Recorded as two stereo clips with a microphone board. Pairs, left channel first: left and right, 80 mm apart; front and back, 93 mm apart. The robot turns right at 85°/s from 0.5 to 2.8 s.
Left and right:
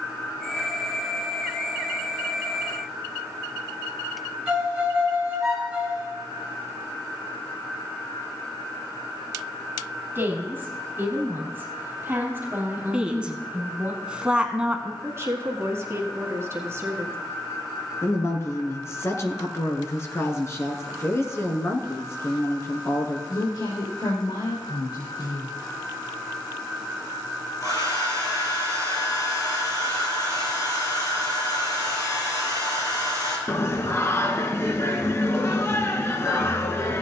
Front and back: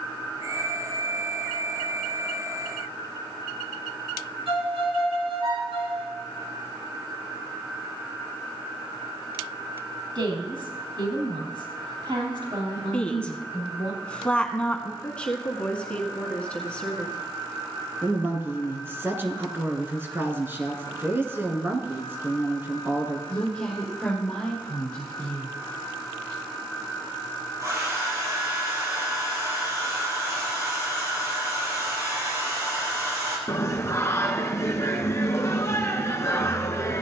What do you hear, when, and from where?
4.5 s a violin: 170° right, 5 m
10.2 s a woman speaking: 155° right, 3.5 m
12.9 s a woman speaking: 45° right, 1.1 m
15.0 s a woman speaking: 70° right, 1.7 m
18.0 s a woman speaking: 125° left, 1.4 m
23.3 s a woman speaking: 80° left, 4 m
27.6 s a hair dryer: 125° left, 3 m
33.5 s singing: 45° left, 0.9 m